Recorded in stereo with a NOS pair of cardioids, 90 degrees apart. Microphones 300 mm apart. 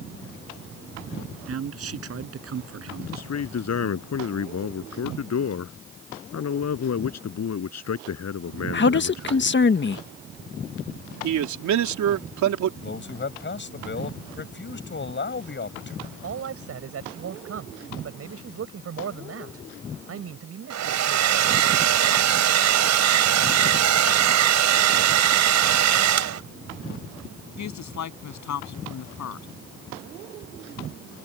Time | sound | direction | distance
1.5 | a man speaking | 50° right | ?
3.0 | a man speaking | 55° left | ?
8.7 | a man speaking | 35° left | ?
11.2 | a man speaking | 65° right | ?
12.8 | a man speaking | 35° left | ?
16.2 | a man speaking | 50° right | ?
20.7 | a hair dryer | 60° right | ?
27.6 | a woman speaking | 65° left | ?